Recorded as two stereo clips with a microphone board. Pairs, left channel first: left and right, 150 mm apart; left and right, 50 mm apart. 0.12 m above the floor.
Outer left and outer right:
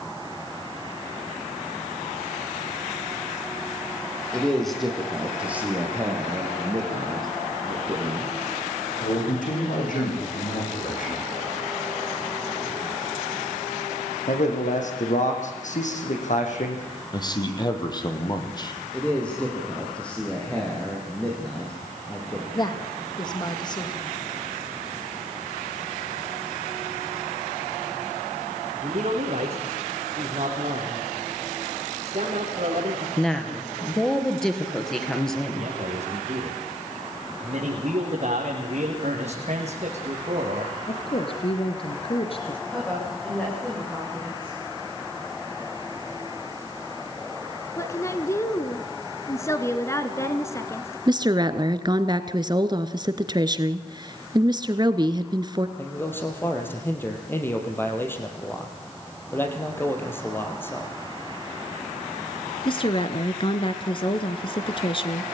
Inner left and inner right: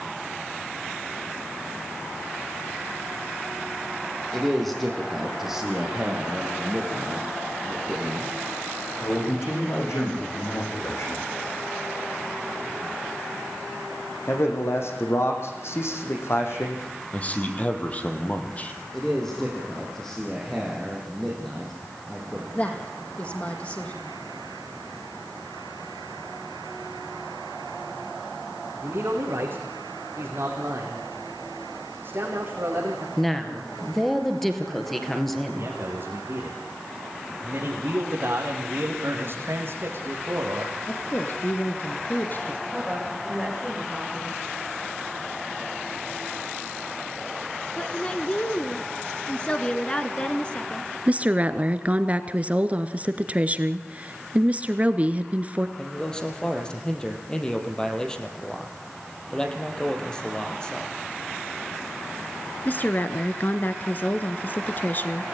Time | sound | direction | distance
4.3 | a man speaking | 5° left (ahead or behind) | 4.5 m
9.0 | a man speaking | 70° left (ahead or behind) | 9 m
14.3 | a man speaking | 60° left (ahead or behind) | 5 m
17.1 | a man speaking | 30° left (ahead or behind) | 3.5 m
18.9 | a man speaking | 5° left (ahead or behind) | 5 m
22.5 | a woman speaking | 30° left (ahead or behind) | 4 m
28.8 | a man speaking | 50° right (ahead or behind) | 7.5 m
33.2 | a woman speaking | 5° left (ahead or behind) | 3 m
35.6 | a man speaking | 50° right (ahead or behind) | 5 m
40.9 | a woman speaking | 40° left (ahead or behind) | 2 m
42.7 | a woman speaking | 10° left (ahead or behind) | 8 m
47.8 | a woman speaking | 20° left (ahead or behind) | 1.5 m
51.1 | a woman speaking | 30° right (ahead or behind) | 1.4 m
55.8 | a man speaking | 15° left (ahead or behind) | 4 m
62.6 | a woman speaking | 40° left (ahead or behind) | 1.4 m